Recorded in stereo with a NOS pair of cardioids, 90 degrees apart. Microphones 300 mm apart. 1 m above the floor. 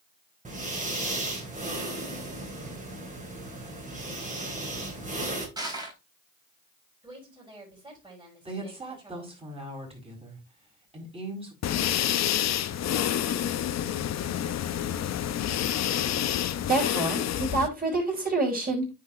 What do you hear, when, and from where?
0.5 s breathing: 25° right, 4.5 m
5.6 s crushing: 15° right, 4 m
7.0 s a woman speaking: 15° right, 6 m
8.4 s a woman speaking: 20° right, 6 m
11.6 s breathing: 60° left, 0.7 m
16.7 s a woman speaking: 30° right, 6 m